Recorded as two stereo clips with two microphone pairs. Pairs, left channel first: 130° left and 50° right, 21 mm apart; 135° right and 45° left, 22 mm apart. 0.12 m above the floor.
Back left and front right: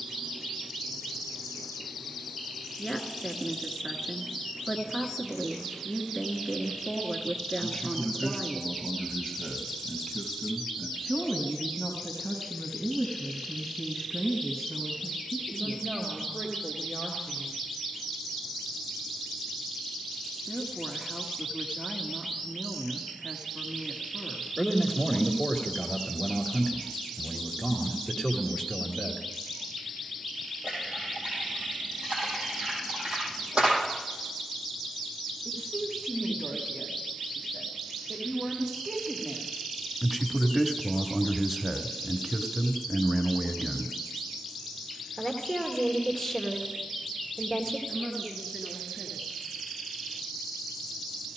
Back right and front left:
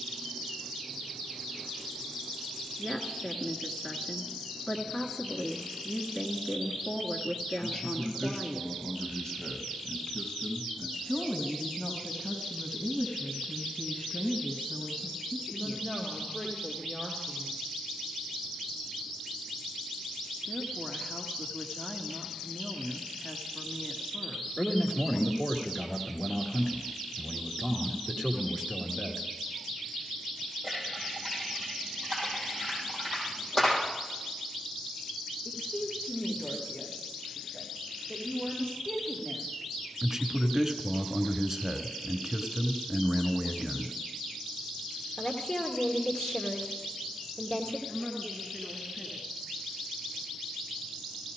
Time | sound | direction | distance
2.8 | a woman speaking | 140° right | 1.6 m
7.6 | a man speaking | 170° right | 2.5 m
11.0 | a woman speaking | 160° right | 3.5 m
15.5 | a woman speaking | 90° right | 2 m
20.5 | a woman speaking | 100° right | 1.8 m
24.6 | a man speaking | 160° right | 1.4 m
30.6 | typing on a keyboard | 65° right | 5.5 m
35.5 | a woman speaking | 105° right | 3.5 m
40.0 | a man speaking | 10° left | 1.1 m
45.2 | a woman speaking | 150° right | 2 m
47.9 | a woman speaking | 30° right | 1.4 m